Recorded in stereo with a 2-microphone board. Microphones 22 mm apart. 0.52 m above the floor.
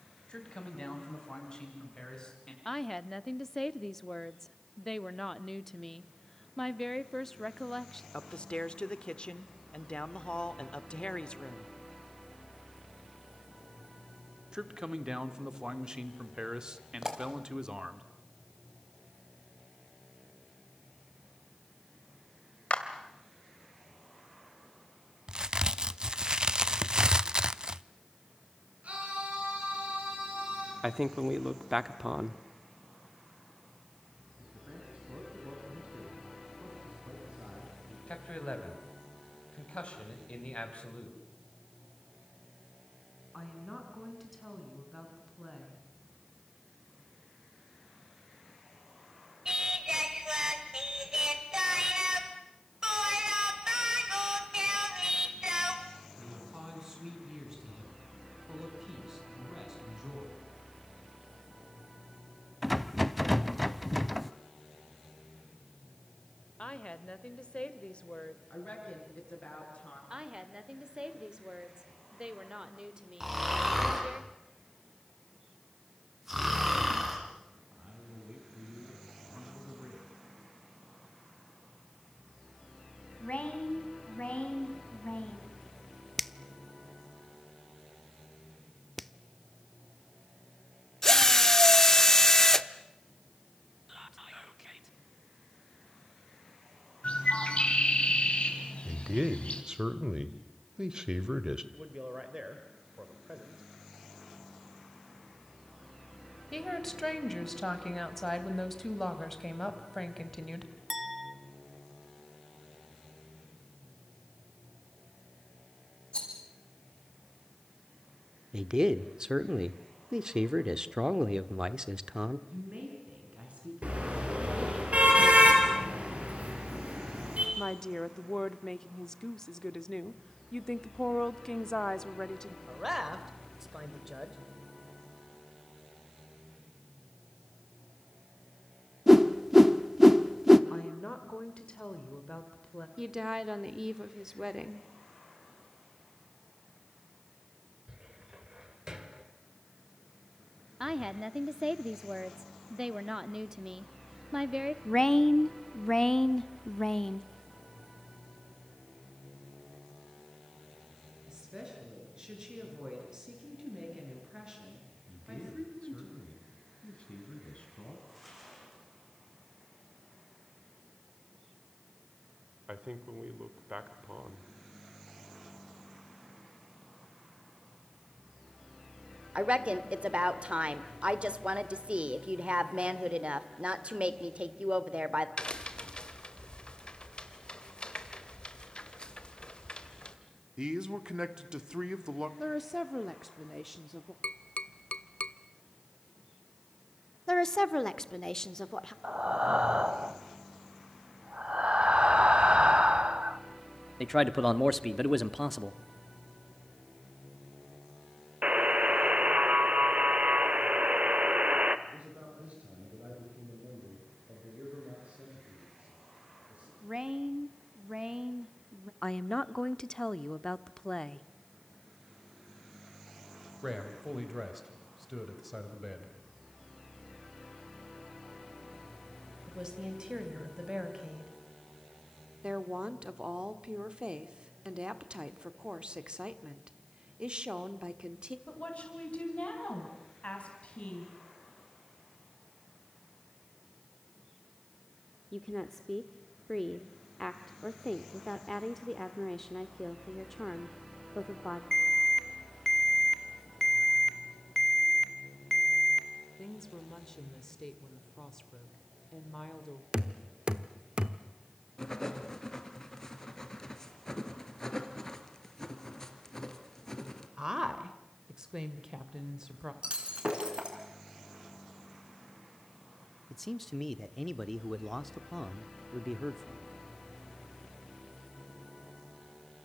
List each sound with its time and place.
0.3 s a man speaking: 50° left (ahead or behind), 4.5 m; by 2.5 s 35° left (ahead or behind), 7 m
2.6 s a woman speaking: 20° left (ahead or behind), 0.7 m
8.1 s a man speaking: 50° left (ahead or behind), 1.2 m
14.5 s a man speaking: 30° right (ahead or behind), 1.6 m
17.0 s a pop: 25° right (ahead or behind), 4 m
22.7 s a clap: 65° left (ahead or behind), 2.5 m
25.3 s a crack: 40° right (ahead or behind), 0.5 m
28.8 s a scream: 85° right, 7 m
30.8 s a man speaking: 15° right (ahead or behind), 0.8 m
34.4 s a man speaking: 65° right (ahead or behind), 5 m
38.1 s a man speaking: 65° left (ahead or behind), 4 m
43.3 s a woman speaking: centre (ahead or behind), 5.5 m
49.5 s singing: 30° right (ahead or behind), 2 m
56.2 s a man speaking: 20° right (ahead or behind), 7 m
62.6 s a rattle: 5° right (ahead or behind), 0.8 m
66.6 s a woman speaking: 55° left (ahead or behind), 1.6 m
68.5 s a woman speaking: 80° left, 9 m
70.1 s a woman speaking: 35° right (ahead or behind), 2 m
73.2 s snoring: 15° right (ahead or behind), 6 m
77.7 s a man speaking: 55° right (ahead or behind), 3.5 m
83.2 s a woman speaking: 75° left (ahead or behind), 3.5 m
86.2 s a finger snap: 5° left (ahead or behind), 0.6 m
91.0 s a drill: 25° left (ahead or behind), 0.8 m
93.9 s whispering: 15° right (ahead or behind), 1.4 m
97.0 s a bird: 60° left (ahead or behind), 4 m
98.8 s a man speaking: 30° right (ahead or behind), 1.7 m
101.7 s a man speaking: 35° right (ahead or behind), 2 m
106.5 s a woman speaking: 15° left (ahead or behind), 3 m
110.9 s a clink: 10° right (ahead or behind), 0.9 m
116.1 s a rattle: 50° left (ahead or behind), 5.5 m
118.5 s a man speaking: 30° right (ahead or behind), 1.1 m
122.5 s a woman speaking: 80° right, 8.5 m
123.8 s a car horn: 80° right, 5 m
127.6 s a woman speaking: 30° left (ahead or behind), 1.0 m
132.7 s a man speaking: 15° right (ahead or behind), 2.5 m
139.1 s a whoosh: 10° right (ahead or behind), 1.1 m
140.7 s a woman speaking: 50° left (ahead or behind), 2.5 m
143.0 s a woman speaking: 25° right (ahead or behind), 1.3 m
147.9 s a cupboard door: 35° right (ahead or behind), 2.5 m
150.8 s a woman speaking: 20° right (ahead or behind), 0.7 m
154.8 s a woman speaking: 30° left (ahead or behind), 0.8 m
161.3 s a woman speaking: 35° right (ahead or behind), 8.5 m
165.1 s a man speaking: 50° left (ahead or behind), 4 m
168.1 s crumpling: centre (ahead or behind), 9 m
172.7 s a man speaking: 60° right (ahead or behind), 2.0 m
179.3 s a woman speaking: 60° right (ahead or behind), 1.5 m
185.4 s a crack: 50° left (ahead or behind), 2 m
190.6 s a man speaking: 30° right (ahead or behind), 1.4 m
192.4 s a woman speaking: 10° right (ahead or behind), 1.0 m
194.2 s tapping: 80° left, 0.8 m
197.3 s a woman speaking: 25° left (ahead or behind), 1.1 m
199.0 s breathing: 55° right (ahead or behind), 0.9 m
204.0 s a man speaking: 10° left (ahead or behind), 0.8 m
208.4 s a buzzer: 70° right (ahead or behind), 1.3 m
211.9 s a man speaking: 85° right, 9 m
216.8 s a woman speaking: 30° right (ahead or behind), 1.1 m
219.0 s a woman speaking: 35° left (ahead or behind), 0.8 m
223.6 s a man speaking: 5° right (ahead or behind), 2.5 m
229.5 s a woman speaking: 35° right (ahead or behind), 4 m
232.4 s a woman speaking: 45° right (ahead or behind), 1.4 m
238.5 s a woman speaking: 70° left (ahead or behind), 4 m
245.3 s a woman speaking: 20° left (ahead or behind), 1.0 m
251.7 s an alarm: 15° left (ahead or behind), 1.8 m
256.4 s a woman speaking: 20° left (ahead or behind), 1.8 m
259.9 s knocking: 45° right (ahead or behind), 1.1 m
261.8 s writing: 25° left (ahead or behind), 2.5 m
267.4 s a woman speaking: 30° right (ahead or behind), 1.6 m
269.8 s breaking glass: 55° right (ahead or behind), 4 m
273.3 s a man speaking: 10° left (ahead or behind), 0.9 m